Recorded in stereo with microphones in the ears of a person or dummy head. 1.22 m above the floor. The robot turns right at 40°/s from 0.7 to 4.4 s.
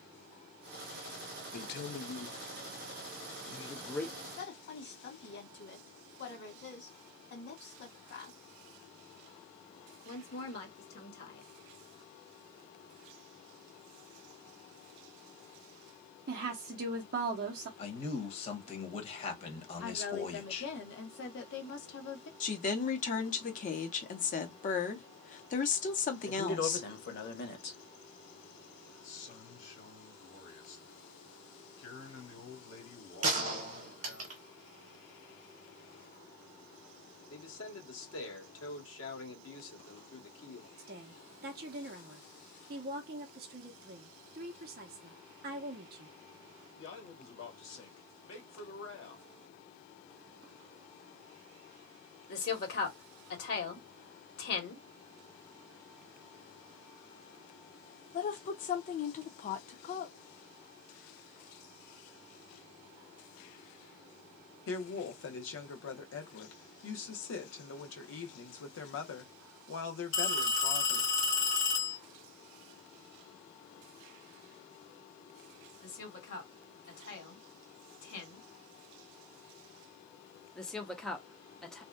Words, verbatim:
They tell me you, you had a great... It's got a funny stumpy end to it, whatever it is. A nip slip crab. Once more, Mike was tongue-tied. It has to do with Baldo. So I knew something would happen on I this voyage. I rallied them again and said that they must have a bit. She then returned to the cage and said, "Bird, there is still something else." I brooded over them for another minute. The sun shone gloriously. Kieran and the old lady walked along the path. They descended the stair, Toad shouting abuse at them through the keyhole. Stay. That's your dinner hour. Be walking up the street at three. Three precisely. I will meet you. The island is about to sink. Make for the raft. The silver cup. A tail. Ten. Let us put something into the pot to cook. Here Wolf and his younger brother Edward used to sit in the winter evenings with their mother, while their veteran father... The silver cup. A tail. Ten. The silver cup. A tail.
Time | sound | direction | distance
1.5 | a man speaking | 55° left (ahead or behind) | 0.5 m
4.2 | a woman speaking | 70° left (ahead or behind) | 1.6 m
10.1 | a woman speaking | 60° left (ahead or behind) | 1.2 m
16.3 | a woman speaking | 50° right (ahead or behind) | 0.5 m
17.8 | a man speaking | 40° left (ahead or behind) | 1.0 m
19.8 | a woman speaking | 65° left (ahead or behind) | 0.8 m
22.4 | a woman speaking | 40° left (ahead or behind) | 0.6 m
26.3 | a man speaking | 55° left (ahead or behind) | 1.0 m
28.9 | a man speaking | 70° left (ahead or behind) | 1.6 m
33.2 | a gunshot | 45° right (ahead or behind) | 0.8 m
37.3 | a man speaking | 80° left | 1.4 m
40.8 | a woman speaking | 40° right (ahead or behind) | 0.6 m
46.8 | a man speaking | 70° left (ahead or behind) | 1.4 m
52.3 | a woman speaking | 65° left (ahead or behind) | 1.4 m
58.1 | a woman speaking | 40° left (ahead or behind) | 0.5 m
64.7 | a woman speaking | 70° left (ahead or behind) | 0.8 m
70.1 | a phone ringing | 75° left (ahead or behind) | 1.4 m
75.8 | a woman speaking | 70° left (ahead or behind) | 1.7 m
80.5 | a woman speaking | 10° left (ahead or behind) | 0.7 m